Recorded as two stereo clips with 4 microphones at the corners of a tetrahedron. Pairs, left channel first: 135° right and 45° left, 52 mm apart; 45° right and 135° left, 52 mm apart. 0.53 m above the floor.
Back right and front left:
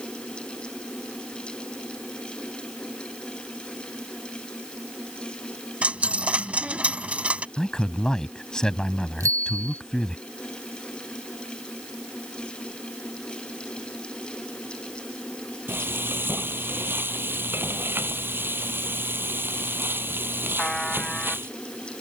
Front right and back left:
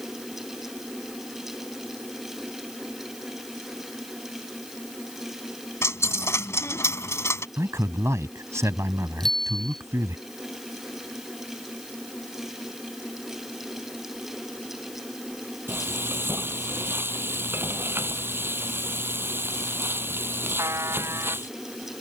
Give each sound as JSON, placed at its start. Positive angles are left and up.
{"t": 5.8, "sound": "a dropped coin", "azimuth_deg": -20}
{"t": 7.6, "sound": "a man speaking", "azimuth_deg": 150}
{"t": 9.2, "sound": "a bicycle bell", "azimuth_deg": 35}
{"t": 15.7, "sound": "frying", "azimuth_deg": 90}
{"t": 20.6, "sound": "a buzzer", "azimuth_deg": 140}